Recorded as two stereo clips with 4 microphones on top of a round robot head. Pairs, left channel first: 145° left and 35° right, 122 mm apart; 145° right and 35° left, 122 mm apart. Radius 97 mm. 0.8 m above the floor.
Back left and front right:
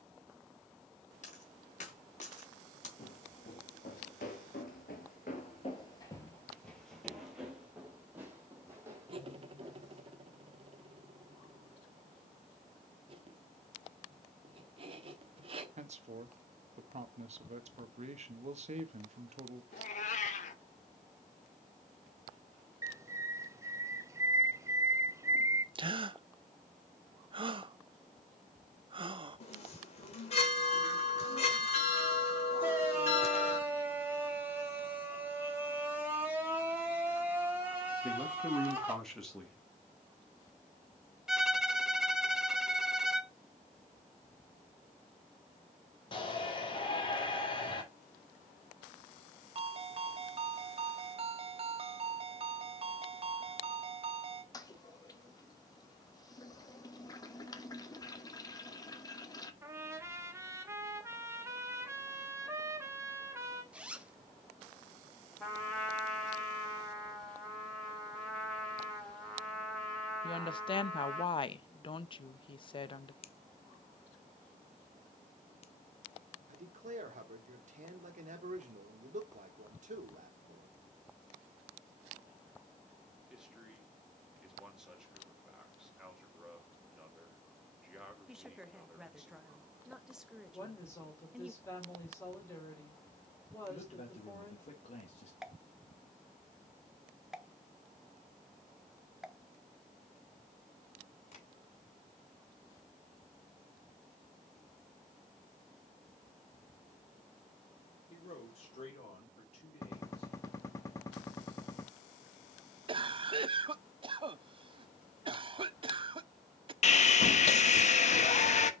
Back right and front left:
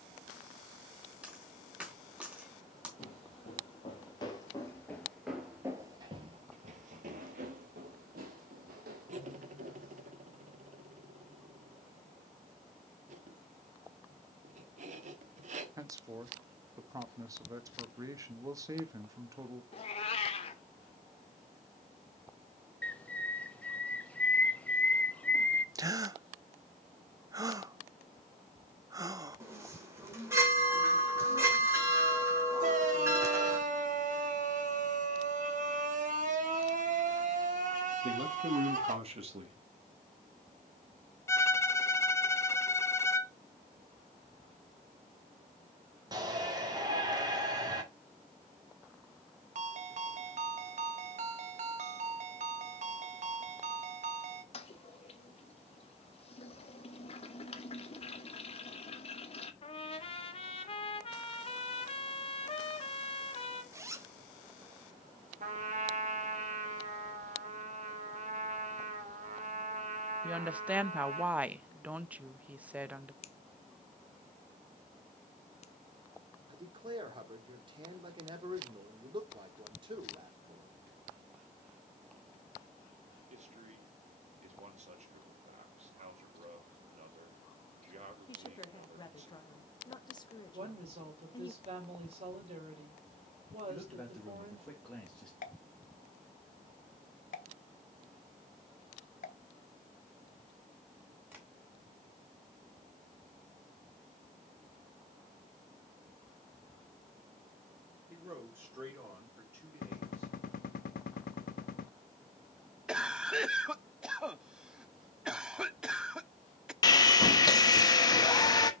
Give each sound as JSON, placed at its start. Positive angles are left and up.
{"t": 1.2, "sound": "a dropped coin", "azimuth_deg": 115, "distance_m": 3.0}
{"t": 3.0, "sound": "footsteps", "azimuth_deg": 175, "distance_m": 1.6}
{"t": 9.1, "sound": "cutlery clinking", "azimuth_deg": 10, "distance_m": 1.1}
{"t": 15.8, "sound": "a man speaking", "azimuth_deg": -25, "distance_m": 1.2}
{"t": 19.7, "sound": "a cat meowing", "azimuth_deg": 175, "distance_m": 0.7}
{"t": 22.8, "sound": "a bird", "azimuth_deg": -75, "distance_m": 0.6}
{"t": 25.8, "sound": "a gasp", "azimuth_deg": -15, "distance_m": 0.7}
{"t": 29.4, "sound": "a chime", "azimuth_deg": 105, "distance_m": 2.0}
{"t": 32.6, "sound": "a shout", "azimuth_deg": 45, "distance_m": 3.5}
{"t": 38.0, "sound": "a man speaking", "azimuth_deg": 60, "distance_m": 1.7}
{"t": 41.3, "sound": "a violin", "azimuth_deg": -115, "distance_m": 0.9}
{"t": 46.1, "sound": "a shout", "azimuth_deg": 95, "distance_m": 3.0}
{"t": 49.5, "sound": "a ringtone", "azimuth_deg": 10, "distance_m": 1.0}
{"t": 54.5, "sound": "a toilet flushing", "azimuth_deg": -165, "distance_m": 1.3}
{"t": 59.6, "sound": "a trumpet", "azimuth_deg": -105, "distance_m": 1.4}
{"t": 63.7, "sound": "a zipper", "azimuth_deg": 35, "distance_m": 1.0}
{"t": 65.4, "sound": "a trumpet", "azimuth_deg": 60, "distance_m": 2.5}
{"t": 70.2, "sound": "a woman speaking", "azimuth_deg": 110, "distance_m": 0.6}
{"t": 73.2, "sound": "a finger snap", "azimuth_deg": 180, "distance_m": 0.5}
{"t": 76.5, "sound": "a man speaking", "azimuth_deg": -15, "distance_m": 1.9}
{"t": 83.3, "sound": "a man speaking", "azimuth_deg": 50, "distance_m": 2.0}
{"t": 88.3, "sound": "a woman speaking", "azimuth_deg": -120, "distance_m": 1.2}
{"t": 90.5, "sound": "a woman speaking", "azimuth_deg": 75, "distance_m": 2.5}
{"t": 93.7, "sound": "a man speaking", "azimuth_deg": 135, "distance_m": 1.8}
{"t": 95.4, "sound": "a pop", "azimuth_deg": -120, "distance_m": 0.8}
{"t": 101.3, "sound": "tapping", "azimuth_deg": 115, "distance_m": 3.5}
{"t": 108.1, "sound": "a man speaking", "azimuth_deg": 110, "distance_m": 3.0}
{"t": 109.8, "sound": "a gunshot", "azimuth_deg": -150, "distance_m": 0.5}
{"t": 112.9, "sound": "a cough", "azimuth_deg": -45, "distance_m": 0.5}
{"t": 116.8, "sound": "sawing", "azimuth_deg": 160, "distance_m": 0.8}